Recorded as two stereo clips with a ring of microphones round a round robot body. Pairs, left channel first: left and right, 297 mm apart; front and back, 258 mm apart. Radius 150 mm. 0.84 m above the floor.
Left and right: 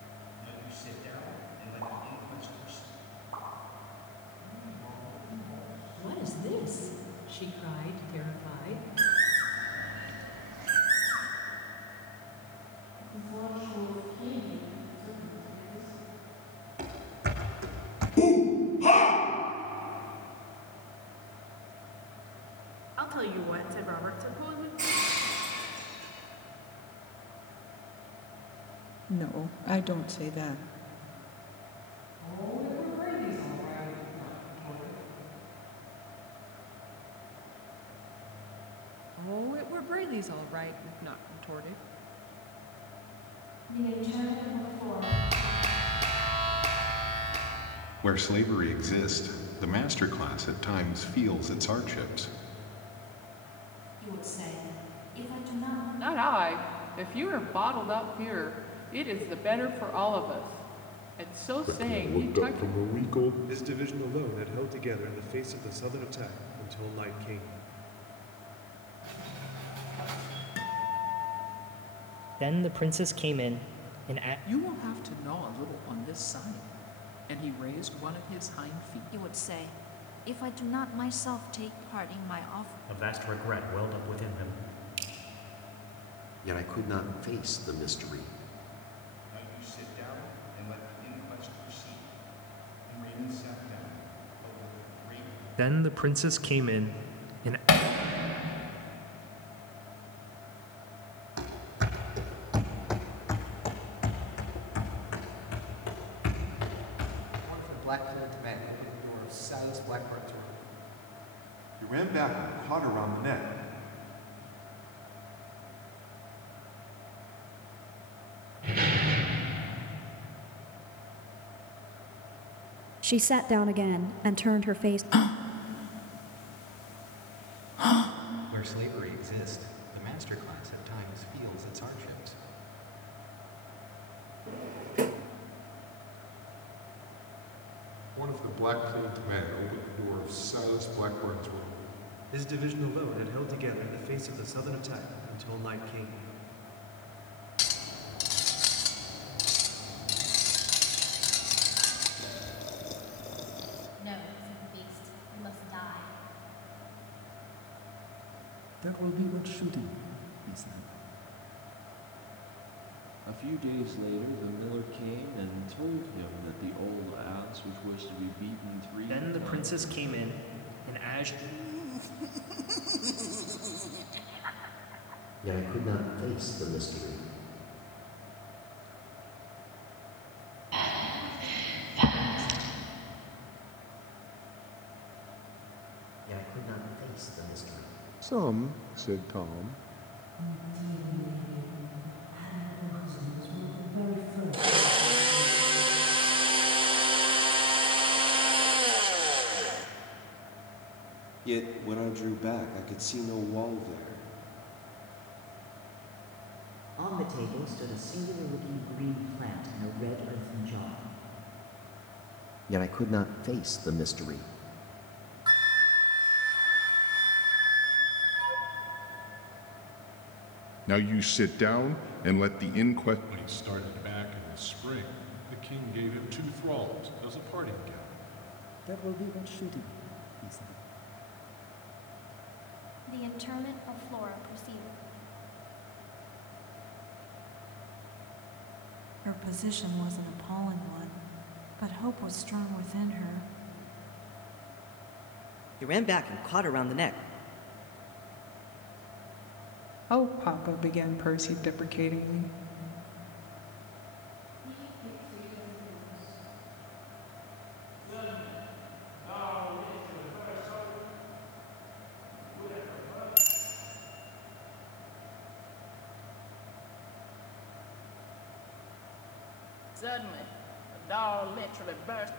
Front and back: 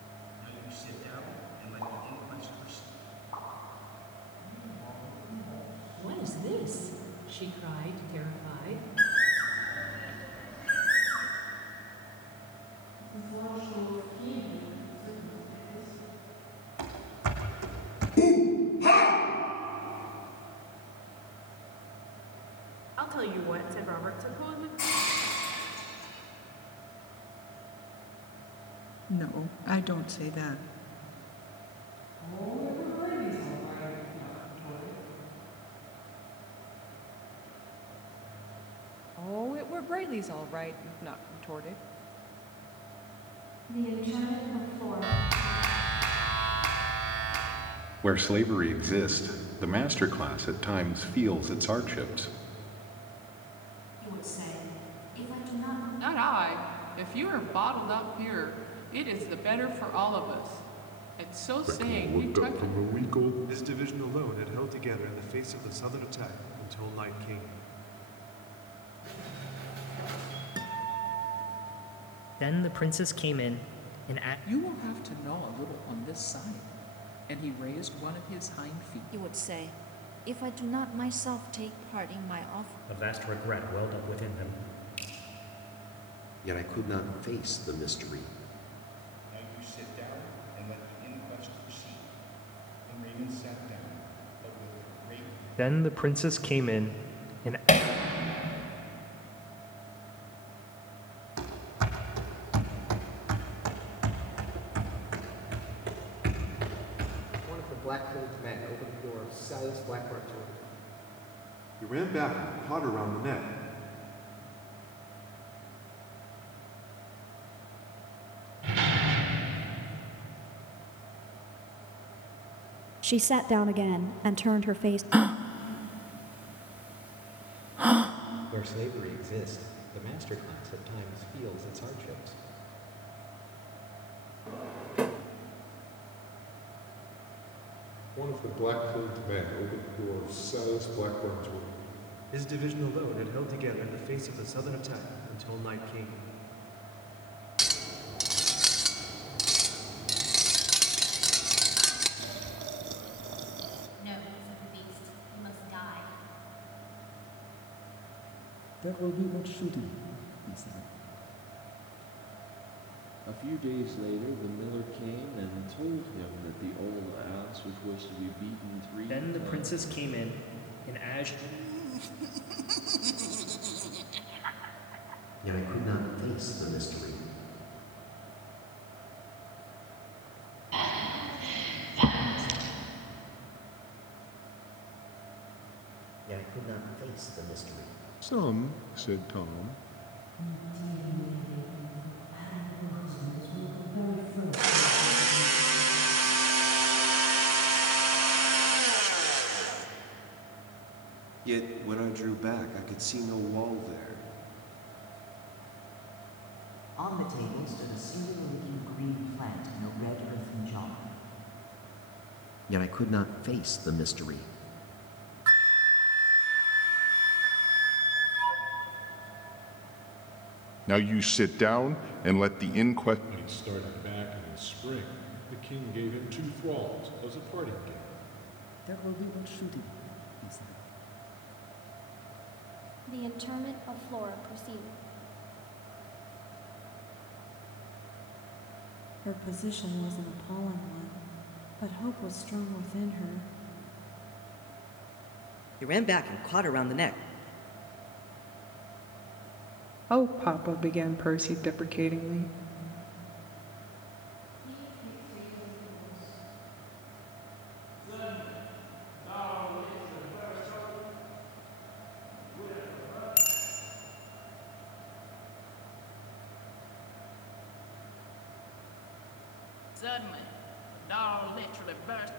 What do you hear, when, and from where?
0.4 s a man speaking: 155° left, 8 m
1.8 s a pop: 45° right, 6 m
4.4 s a man speaking: 70° left, 6.5 m
6.0 s a woman speaking: 140° left, 3 m
9.0 s a bird: 85° right, 1.3 m
13.0 s a woman speaking: 45° left, 7 m
16.8 s running footsteps: 155° right, 3.5 m; by 18.1 s 120° right, 2.5 m
18.2 s a shout: 30° left, 0.9 m
23.0 s a woman speaking: 135° right, 2.5 m
24.8 s breaking glass: 25° right, 6.5 m
29.1 s a woman speaking: 20° left, 1.1 m
32.2 s a woman speaking: 65° left, 6.5 m
39.2 s a woman speaking: 90° right, 1.1 m
43.7 s a woman speaking: 85° left, 6.5 m
45.0 s a clap: 160° right, 2 m
48.0 s a man speaking: 95° left, 2 m
54.0 s a woman speaking: 20° left, 7.5 m
56.0 s a woman speaking: 175° right, 2.0 m
61.7 s a man speaking: 155° left, 2 m
63.5 s a man speaking: 150° right, 1.9 m
69.0 s a squeak: 120° right, 5 m
70.6 s a guitar: 105° left, 3 m
72.4 s a man speaking: 25° right, 0.7 m
74.5 s a woman speaking: 45° left, 1.6 m
79.1 s a woman speaking: 125° left, 1.3 m
82.9 s a man speaking: 45° left, 3 m
85.0 s dripping: 85° right, 1.8 m
86.4 s a man speaking: 50° left, 2 m
89.3 s a man speaking: 120° left, 4.5 m
95.6 s a man speaking: 85° right, 0.6 m
97.7 s hammering: 60° left, 3 m
101.4 s running footsteps: 130° right, 2.5 m; by 107.4 s 125° left, 6 m
107.5 s a man speaking: 85° right, 2.5 m
111.8 s a man speaking: 90° right, 1.7 m
118.6 s a door slam: 155° right, 1.9 m
123.0 s a woman speaking: 135° right, 0.6 m
125.1 s a gasp: 95° left, 1.1 m
128.5 s a man speaking: 110° right, 2.5 m
134.5 s a drawer: 100° right, 0.5 m
138.2 s a man speaking: 65° right, 3 m
142.3 s a man speaking: 130° right, 3 m
147.6 s a clink: 90° left, 1.6 m
152.2 s boiling: 155° left, 1.3 m
154.0 s a woman speaking: 10° left, 5 m
158.8 s a man speaking: 70° right, 1.5 m
163.3 s a man speaking: 125° right, 1.1 m
169.1 s a man speaking: 55° right, 1.9 m
171.4 s laughter: 170° right, 1.6 m
175.4 s a man speaking: 15° left, 3.5 m
180.7 s breathing: 130° right, 3 m
186.3 s a man speaking: 120° left, 3 m
188.2 s a man speaking: 15° right, 0.7 m
190.4 s a woman speaking: 45° right, 4.5 m
194.5 s a blender: 160° right, 0.9 m
201.4 s a man speaking: 160° left, 2.0 m
207.0 s a man speaking: 30° right, 2 m
212.7 s a man speaking: 15° left, 0.8 m
215.5 s a flute: 165° right, 1.5 m
220.9 s a man speaking: 85° left, 0.7 m
223.3 s a man speaking: 115° right, 2 m
228.9 s a man speaking: 25° left, 1.4 m
233.1 s a woman speaking: 110° left, 2 m
239.2 s a woman speaking: 70° right, 1.1 m
245.8 s a man speaking: 40° left, 0.8 m
250.1 s a woman speaking: 95° left, 1.5 m
254.6 s a woman speaking: 15° right, 7 m
258.0 s a woman speaking: 70° left, 7.5 m
263.4 s a bicycle bell: 20° left, 3.5 m
270.0 s a woman speaking: 10° left, 1.7 m